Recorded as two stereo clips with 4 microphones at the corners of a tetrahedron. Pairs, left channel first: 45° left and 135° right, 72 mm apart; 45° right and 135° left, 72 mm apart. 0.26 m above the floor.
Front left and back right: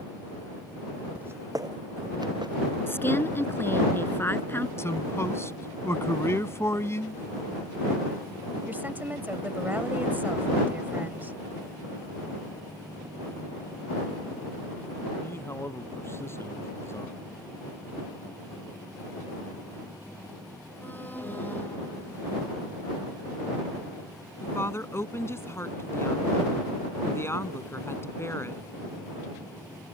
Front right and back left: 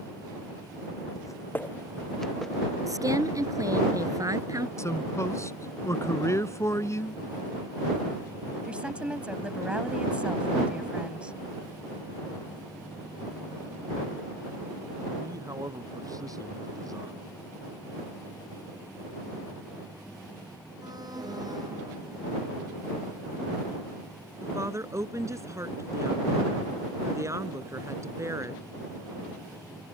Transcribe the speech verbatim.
Skim and clean a five pound... Some post or career for you? Your sentiments are liberality itself, my dear friend. He, however, persistent in his design. The father opened his heart to the onlooker, and the onlooker had to bear it.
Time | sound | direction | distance
1.1 | footsteps | 60° right | ?
2.9 | a woman speaking | 100° left | ?
4.8 | a man speaking | 5° right | ?
8.7 | a woman speaking | 170° right | ?
15.2 | a man speaking | 100° left | ?
20.8 | an alarm | 110° left | ?
24.4 | a woman speaking | 95° left | ?